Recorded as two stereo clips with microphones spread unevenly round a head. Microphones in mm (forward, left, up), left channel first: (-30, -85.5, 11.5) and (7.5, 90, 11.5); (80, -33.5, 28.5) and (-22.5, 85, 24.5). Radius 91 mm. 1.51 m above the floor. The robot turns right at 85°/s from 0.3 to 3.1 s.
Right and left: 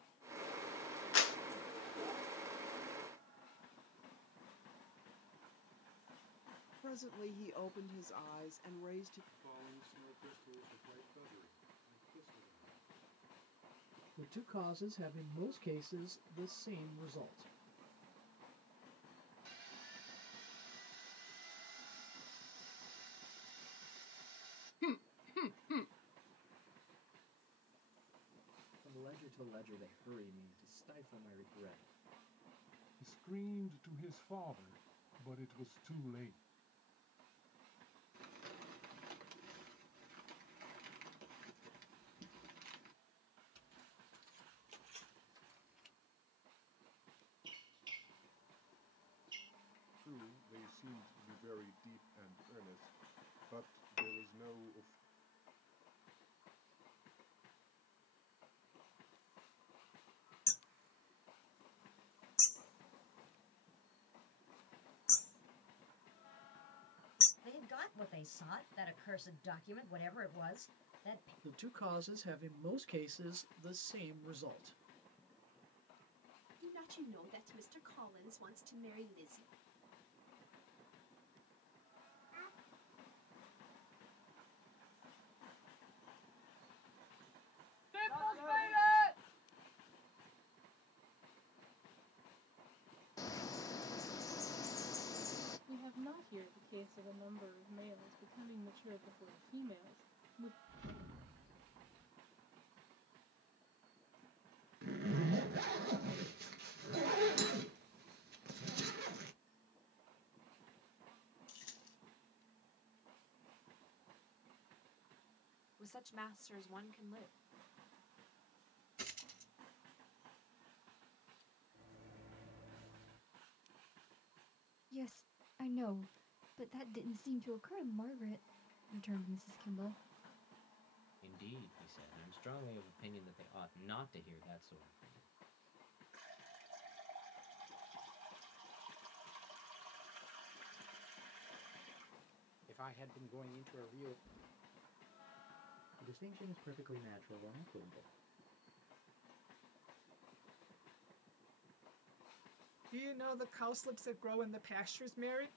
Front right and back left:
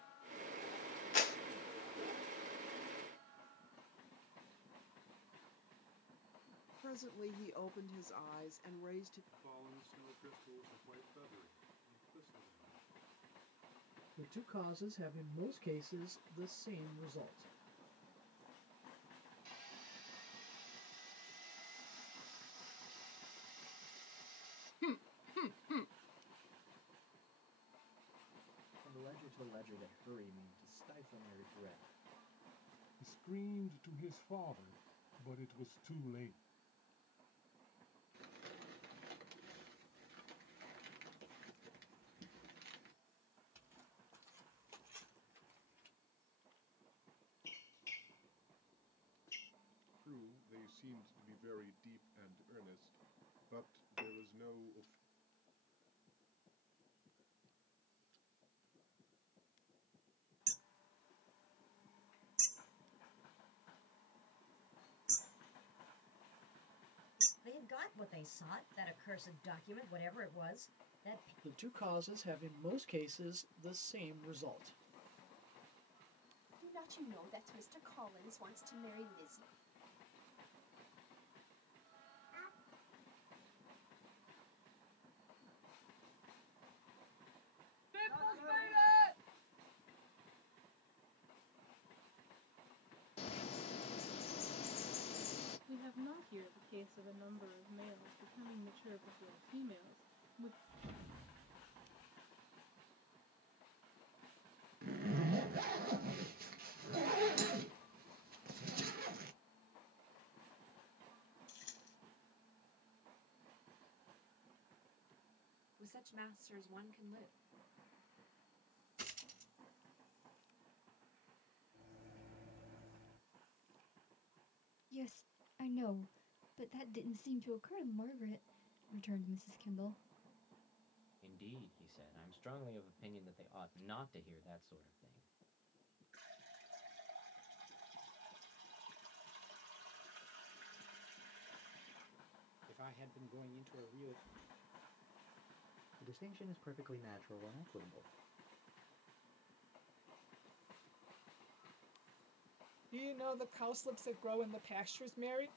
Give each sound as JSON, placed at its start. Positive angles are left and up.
{"t": 1.1, "sound": "a clap", "azimuth_deg": -100, "distance_m": 1.3}
{"t": 6.8, "sound": "a woman speaking", "azimuth_deg": -65, "distance_m": 0.5}
{"t": 9.3, "sound": "a man speaking", "azimuth_deg": 105, "distance_m": 3.0}
{"t": 14.2, "sound": "a man speaking", "azimuth_deg": 115, "distance_m": 1.0}
{"t": 19.4, "sound": "sawing", "azimuth_deg": 110, "distance_m": 3.0}
{"t": 24.8, "sound": "laughter", "azimuth_deg": -65, "distance_m": 0.6}
{"t": 28.8, "sound": "a man speaking", "azimuth_deg": 115, "distance_m": 1.8}
{"t": 33.0, "sound": "a man speaking", "azimuth_deg": -10, "distance_m": 0.7}
{"t": 38.1, "sound": "crumpling", "azimuth_deg": 120, "distance_m": 1.5}
{"t": 43.5, "sound": "footsteps", "azimuth_deg": 60, "distance_m": 3.0}
{"t": 47.4, "sound": "a squeak", "azimuth_deg": 20, "distance_m": 0.6}
{"t": 50.0, "sound": "a man speaking", "azimuth_deg": 150, "distance_m": 1.0}
{"t": 54.0, "sound": "a piano", "azimuth_deg": -145, "distance_m": 0.6}
{"t": 60.5, "sound": "hammering", "azimuth_deg": -175, "distance_m": 1.7}
{"t": 67.4, "sound": "a woman speaking", "azimuth_deg": -75, "distance_m": 1.0}
{"t": 71.4, "sound": "a man speaking", "azimuth_deg": 95, "distance_m": 1.5}
{"t": 76.6, "sound": "a woman speaking", "azimuth_deg": 60, "distance_m": 2.5}
{"t": 82.3, "sound": "a child speaking", "azimuth_deg": 125, "distance_m": 1.4}
{"t": 87.9, "sound": "a shout", "azimuth_deg": 165, "distance_m": 1.7}
{"t": 93.2, "sound": "a bird", "azimuth_deg": -45, "distance_m": 0.5}
{"t": 95.7, "sound": "a woman speaking", "azimuth_deg": 145, "distance_m": 1.4}
{"t": 100.7, "sound": "a whoosh", "azimuth_deg": 90, "distance_m": 3.0}
{"t": 104.8, "sound": "a zipper", "azimuth_deg": 110, "distance_m": 0.8}
{"t": 111.5, "sound": "keys jangling", "azimuth_deg": -80, "distance_m": 1.1}
{"t": 115.8, "sound": "a woman speaking", "azimuth_deg": 170, "distance_m": 1.3}
{"t": 119.0, "sound": "a dropped coin", "azimuth_deg": 110, "distance_m": 3.0}
{"t": 121.7, "sound": "a microwave", "azimuth_deg": 105, "distance_m": 2.5}
{"t": 124.9, "sound": "a woman speaking", "azimuth_deg": -15, "distance_m": 0.8}
{"t": 131.2, "sound": "a man speaking", "azimuth_deg": -135, "distance_m": 0.9}
{"t": 136.1, "sound": "a running tap", "azimuth_deg": 130, "distance_m": 2.5}
{"t": 142.7, "sound": "a man speaking", "azimuth_deg": 180, "distance_m": 1.0}
{"t": 144.2, "sound": "keys jangling", "azimuth_deg": -155, "distance_m": 0.9}
{"t": 146.0, "sound": "a man speaking", "azimuth_deg": 45, "distance_m": 0.9}
{"t": 152.9, "sound": "a woman speaking", "azimuth_deg": 85, "distance_m": 0.9}